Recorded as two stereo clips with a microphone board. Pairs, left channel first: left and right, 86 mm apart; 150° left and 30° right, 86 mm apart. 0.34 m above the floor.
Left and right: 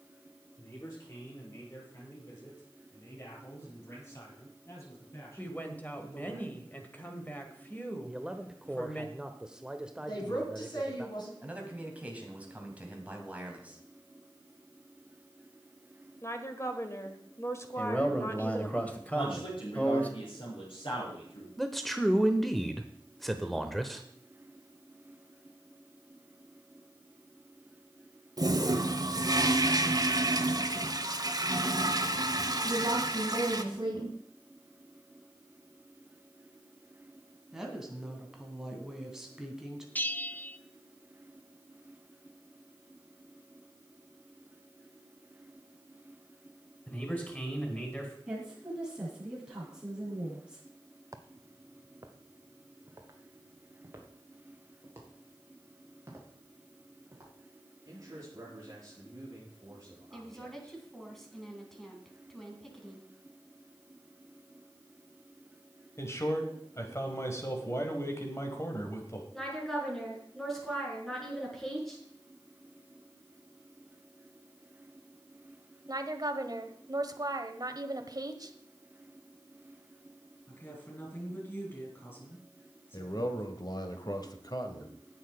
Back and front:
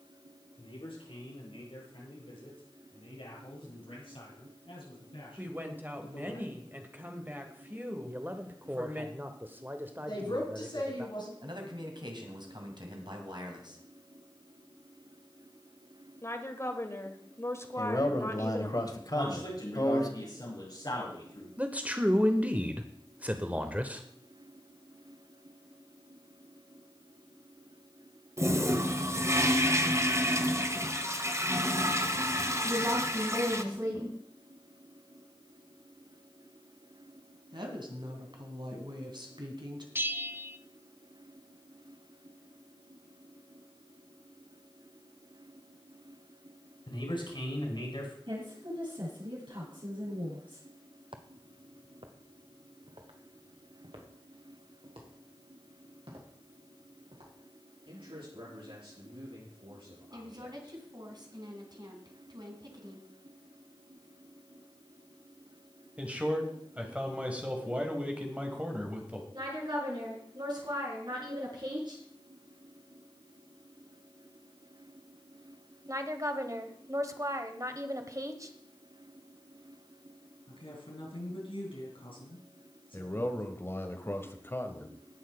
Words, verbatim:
The neighbors came and made their friendly visits, and ate apples and drank cider, as was the fashion. We went out many and come back few. The eleventh Corps had not the slightest idea. They wrote to say he wasn't. Another communication was coming to him by wireless. Neither governor nor squire. A railroad line across the conflict in regard to the assemblage sourly through. That's true indeed, said the laundress. That is not a polite way of speaking. The neighbors came and made their... Hence the necessity of toxins and wars. Interest represents the moving force of objects. They resorted to force in an attempt to end picketing. In short, I found myself wide awake in my corner with the... Neither governor nor squire, not even a page. Neither governor nor squire, not even a page. I care for nothing but you, dear cousin. A railroad line across the continent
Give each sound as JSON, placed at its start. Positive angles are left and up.
{"t": 0.6, "sound": "a man speaking", "azimuth_deg": 135, "distance_m": 6.5}
{"t": 5.4, "sound": "a woman speaking", "azimuth_deg": 25, "distance_m": 1.9}
{"t": 8.1, "sound": "a man speaking", "azimuth_deg": -25, "distance_m": 0.8}
{"t": 10.1, "sound": "a woman speaking", "azimuth_deg": 120, "distance_m": 4.0}
{"t": 11.4, "sound": "a man speaking", "azimuth_deg": -20, "distance_m": 2.5}
{"t": 16.2, "sound": "a woman speaking", "azimuth_deg": 120, "distance_m": 1.5}
{"t": 17.8, "sound": "a man speaking", "azimuth_deg": 160, "distance_m": 1.9}
{"t": 19.1, "sound": "a man speaking", "azimuth_deg": 105, "distance_m": 7.0}
{"t": 21.6, "sound": "a man speaking", "azimuth_deg": 5, "distance_m": 0.9}
{"t": 28.4, "sound": "a toilet flushing", "azimuth_deg": -75, "distance_m": 1.0}
{"t": 32.6, "sound": "a woman speaking", "azimuth_deg": -80, "distance_m": 3.0}
{"t": 37.5, "sound": "a woman speaking", "azimuth_deg": -5, "distance_m": 2.5}
{"t": 40.0, "sound": "a bell", "azimuth_deg": 25, "distance_m": 0.5}
{"t": 46.9, "sound": "a man speaking", "azimuth_deg": 160, "distance_m": 3.5}
{"t": 48.3, "sound": "a woman speaking", "azimuth_deg": -10, "distance_m": 8.5}
{"t": 51.1, "sound": "footsteps", "azimuth_deg": -40, "distance_m": 1.0}
{"t": 57.9, "sound": "a man speaking", "azimuth_deg": -40, "distance_m": 6.0}
{"t": 60.1, "sound": "a woman speaking", "azimuth_deg": 5, "distance_m": 3.0}
{"t": 66.0, "sound": "a man speaking", "azimuth_deg": 40, "distance_m": 2.5}
{"t": 69.3, "sound": "a woman speaking", "azimuth_deg": 0, "distance_m": 5.0}
{"t": 75.9, "sound": "a woman speaking", "azimuth_deg": -70, "distance_m": 1.3}
{"t": 80.5, "sound": "a woman speaking", "azimuth_deg": 150, "distance_m": 5.5}
{"t": 82.9, "sound": "a man speaking", "azimuth_deg": 95, "distance_m": 1.5}